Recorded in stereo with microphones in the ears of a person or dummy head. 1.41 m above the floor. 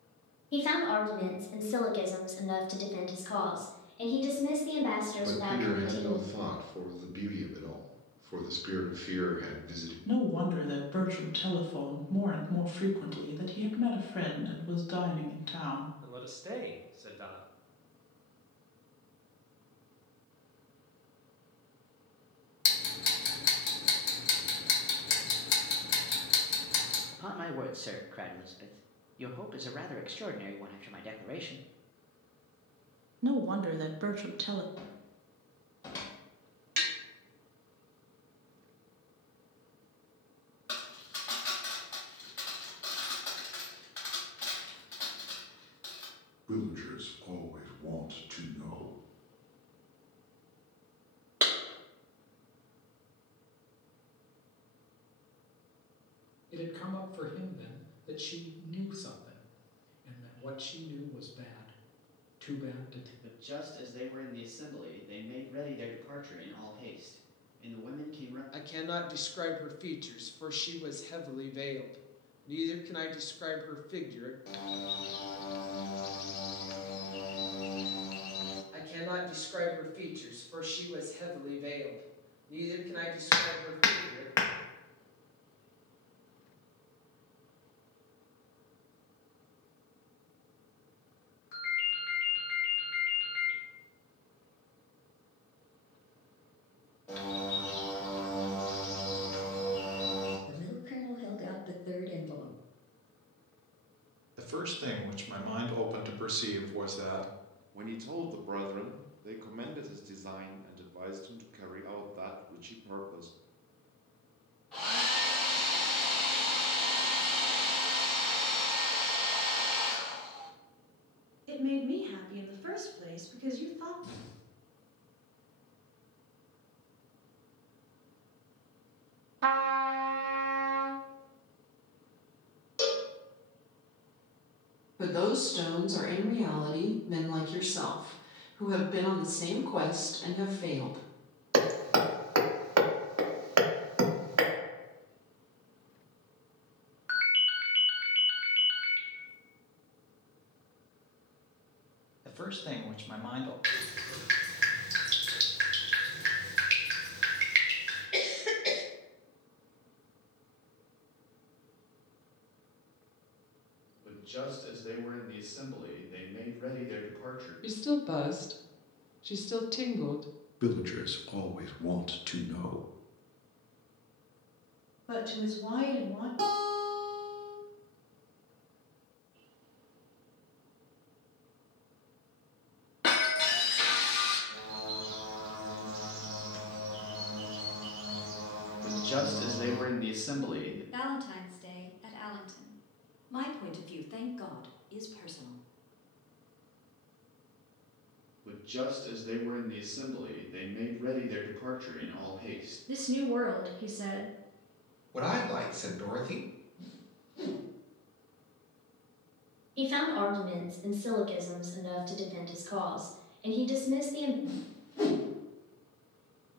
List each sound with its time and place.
0.5 s a woman speaking: 35° left (ahead or behind), 1.5 m; by 6.2 s 20° left (ahead or behind), 2.5 m
5.2 s a man speaking: 15° right (ahead or behind), 0.9 m
10.1 s a woman speaking: 15° left (ahead or behind), 1.6 m
16.0 s a man speaking: 20° right (ahead or behind), 0.6 m
22.6 s ticking: 65° left (ahead or behind), 1.3 m
27.1 s a man speaking: 10° right (ahead or behind), 0.5 m
33.2 s a woman speaking: 65° right (ahead or behind), 0.5 m
34.8 s a cupboard door: 20° left (ahead or behind), 0.8 m
36.8 s tapping: 45° right (ahead or behind), 0.7 m
40.7 s a dropped coin: 10° left (ahead or behind), 1.3 m
46.5 s a man speaking: 20° right (ahead or behind), 1.1 m
51.4 s a clap: 15° right (ahead or behind), 1.9 m
56.5 s a man speaking: 25° left (ahead or behind), 1.9 m
63.2 s a man speaking: 40° right (ahead or behind), 1.3 m
68.5 s a woman speaking: 20° left (ahead or behind), 0.6 m
74.5 s a bird: 50° left (ahead or behind), 0.5 m
78.7 s a woman speaking: 15° right (ahead or behind), 1.6 m
83.3 s hammering: 15° left (ahead or behind), 0.8 m
91.5 s a ringtone: 60° left (ahead or behind), 1.4 m
97.1 s a bird: 10° left (ahead or behind), 1.5 m
100.5 s a woman speaking: 45° left (ahead or behind), 0.9 m
104.4 s a man speaking: 70° right (ahead or behind), 0.8 m
107.7 s a man speaking: 45° right (ahead or behind), 0.5 m
114.7 s a hair dryer: 5° left (ahead or behind), 1.4 m
121.5 s a woman speaking: 85° right, 0.8 m
124.0 s an explosion: 65° left (ahead or behind), 0.8 m
129.4 s a trumpet: 60° right (ahead or behind), 0.6 m
132.8 s a cowbell: 10° left (ahead or behind), 0.5 m
135.0 s a woman speaking: 15° left (ahead or behind), 1.5 m
141.5 s hammering: 80° right, 0.7 m
147.1 s a ringtone: 10° right (ahead or behind), 0.6 m
152.2 s a man speaking: 5° left (ahead or behind), 0.7 m
153.6 s dripping: 55° right (ahead or behind), 1.0 m
158.1 s a cough: centre (ahead or behind), 1.7 m
164.0 s a man speaking: 25° left (ahead or behind), 2 m
167.6 s a woman speaking: 20° left (ahead or behind), 0.7 m
170.6 s a man speaking: 60° left (ahead or behind), 0.7 m
175.1 s a woman speaking: 45° left (ahead or behind), 1.2 m
176.4 s a guitar: 70° right (ahead or behind), 1.1 m
183.0 s breaking glass: 60° left (ahead or behind), 1.0 m
184.5 s a bird: 65° right (ahead or behind), 1.0 m
188.8 s a man speaking: 20° left (ahead or behind), 0.9 m
190.9 s a woman speaking: 30° left (ahead or behind), 1.0 m
193.3 s a woman speaking: 70° left (ahead or behind), 1.1 m
198.4 s a man speaking: 40° right (ahead or behind), 0.9 m
202.9 s a woman speaking: 55° right (ahead or behind), 0.6 m
205.1 s a man speaking: 5° right (ahead or behind), 1.4 m
206.8 s a whoosh: 25° left (ahead or behind), 1.3 m
209.8 s a woman speaking: 35° right (ahead or behind), 1.5 m
214.4 s a whoosh: 15° left (ahead or behind), 1.6 m